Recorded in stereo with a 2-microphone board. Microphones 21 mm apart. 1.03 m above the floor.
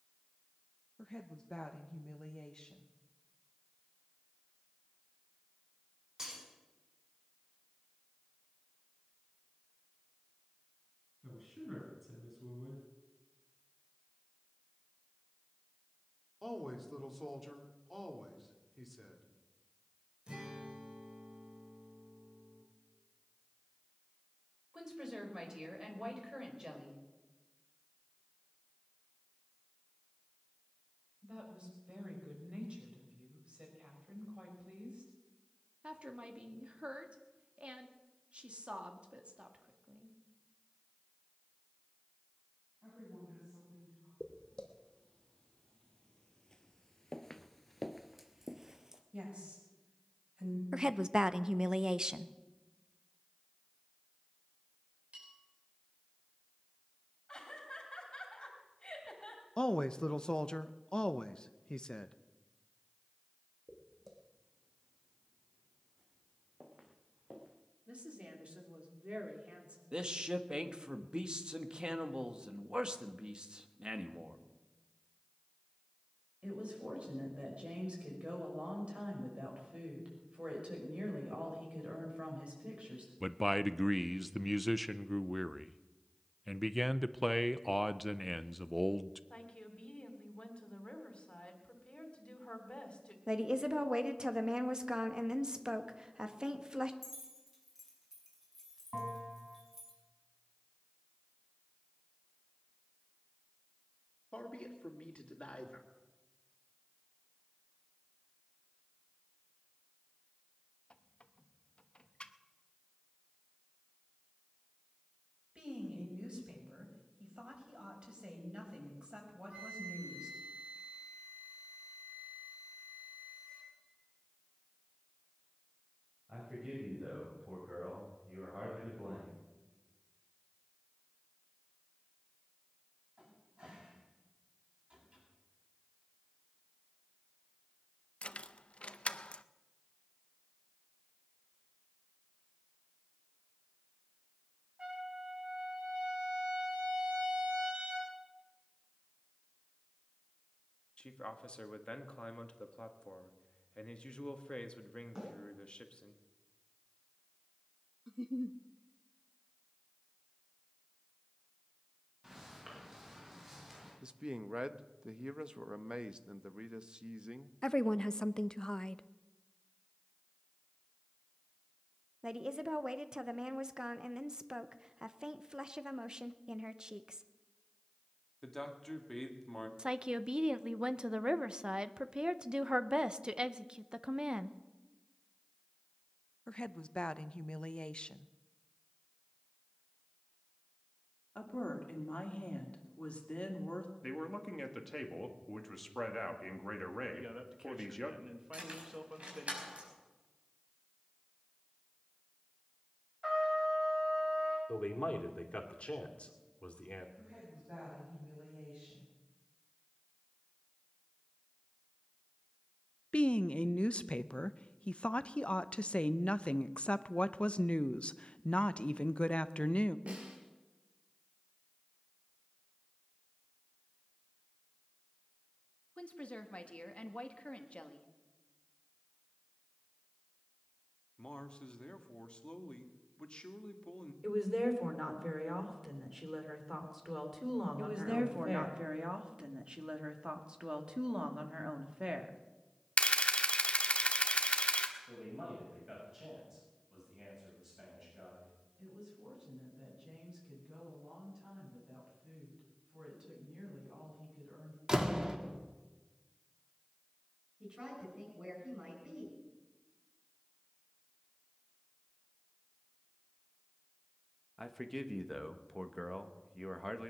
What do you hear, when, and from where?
1.0 s a woman speaking: 35° left (ahead or behind), 1.1 m
6.2 s breaking glass: 30° right (ahead or behind), 7.5 m
11.2 s a man speaking: 5° right (ahead or behind), 8 m
16.4 s a man speaking: 5° right (ahead or behind), 2.5 m
20.3 s a guitar: 45° right (ahead or behind), 6.5 m
24.7 s a woman speaking: 30° right (ahead or behind), 4 m
31.2 s a woman speaking: 60° right (ahead or behind), 5 m
35.8 s a woman speaking: 75° right (ahead or behind), 2 m
42.8 s a woman speaking: 30° right (ahead or behind), 9 m
44.2 s footsteps: 50° left (ahead or behind), 2.5 m; by 49.0 s 25° right (ahead or behind), 1.4 m
49.1 s a woman speaking: 65° right (ahead or behind), 7 m
50.7 s a woman speaking: 40° right (ahead or behind), 0.7 m
55.1 s a bell: 80° right, 5.5 m
57.3 s laughter: 40° left (ahead or behind), 2.5 m
59.6 s a man speaking: 35° left (ahead or behind), 0.6 m
63.7 s footsteps: 10° left (ahead or behind), 3.5 m; by 67.6 s 60° right (ahead or behind), 3.5 m
67.9 s a woman speaking: 80° right, 3 m
69.9 s a man speaking: 50° right (ahead or behind), 1.4 m
76.4 s a woman speaking: 70° right (ahead or behind), 6 m
83.2 s a man speaking: 10° right (ahead or behind), 0.5 m
89.3 s a woman speaking: 60° left (ahead or behind), 3 m
93.3 s a woman speaking: 40° right (ahead or behind), 1.5 m
97.0 s keys jangling: 20° right (ahead or behind), 5.5 m
98.9 s a bell: centre (ahead or behind), 5 m
104.3 s a man speaking: 70° left (ahead or behind), 3 m
110.9 s a squeak: 60° left (ahead or behind), 0.8 m
115.5 s a woman speaking: 50° right (ahead or behind), 5 m
119.5 s a flute: 85° right, 8 m
126.3 s a man speaking: 40° right (ahead or behind), 5.5 m
133.2 s a cupboard door: 65° right (ahead or behind), 7 m
138.2 s keys jangling: 70° left (ahead or behind), 0.6 m
144.8 s a trumpet: 60° right (ahead or behind), 6 m
151.0 s a man speaking: 55° left (ahead or behind), 1.5 m
155.2 s a bird: 35° right (ahead or behind), 8 m
158.1 s a giggle: 5° right (ahead or behind), 0.8 m
162.2 s footsteps: 30° right (ahead or behind), 9.5 m; by 163.9 s 20° right (ahead or behind), 10.5 m
164.0 s a man speaking: 45° right (ahead or behind), 0.8 m
167.6 s a woman speaking: 35° left (ahead or behind), 0.6 m
172.2 s a woman speaking: 40° right (ahead or behind), 0.7 m
178.4 s a man speaking: 10° left (ahead or behind), 2 m
179.8 s a woman speaking: 50° right (ahead or behind), 0.7 m
186.5 s a woman speaking: 50° left (ahead or behind), 0.6 m
191.3 s a woman speaking: 80° left, 2.5 m
194.0 s a man speaking: 5° left (ahead or behind), 1.9 m
197.1 s a man speaking: 35° right (ahead or behind), 1.8 m
198.5 s keys jangling: 80° right, 5 m
203.2 s a trumpet: 25° right (ahead or behind), 5.5 m
204.7 s a man speaking: 75° left (ahead or behind), 2.5 m
207.2 s a woman speaking: 60° right (ahead or behind), 7.5 m
213.1 s a woman speaking: 60° left (ahead or behind), 0.5 m
220.1 s a snare drum: 75° right (ahead or behind), 3 m
226.0 s a woman speaking: 70° left (ahead or behind), 1.6 m
231.2 s a man speaking: 55° left (ahead or behind), 1.6 m
234.2 s a woman speaking: 10° right (ahead or behind), 3 m
237.8 s a woman speaking: 50° right (ahead or behind), 1.9 m
243.0 s a camera shutter: 75° left (ahead or behind), 1.3 m
245.1 s a man speaking: 20° right (ahead or behind), 6.5 m
248.8 s a woman speaking: 35° right (ahead or behind), 8 m
254.9 s a door slam: 35° right (ahead or behind), 1.9 m
257.6 s a woman speaking: 40° right (ahead or behind), 6 m
264.6 s a man speaking: 5° left (ahead or behind), 1.4 m